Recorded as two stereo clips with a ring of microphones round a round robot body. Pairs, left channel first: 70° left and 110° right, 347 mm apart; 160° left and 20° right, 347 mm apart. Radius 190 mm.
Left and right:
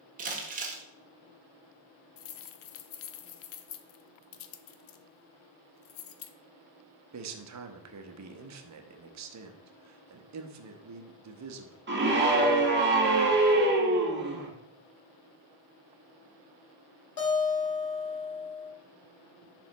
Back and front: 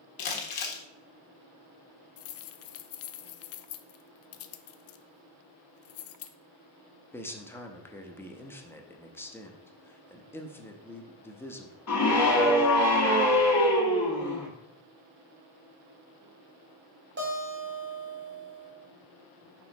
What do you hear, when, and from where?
0.2 s crumpling: straight behind, 1.4 m
2.2 s keys jangling: 115° left, 0.5 m
7.1 s a man speaking: 120° right, 0.9 m
11.9 s a scream: 165° right, 1.7 m
17.2 s a guitar: 40° left, 3 m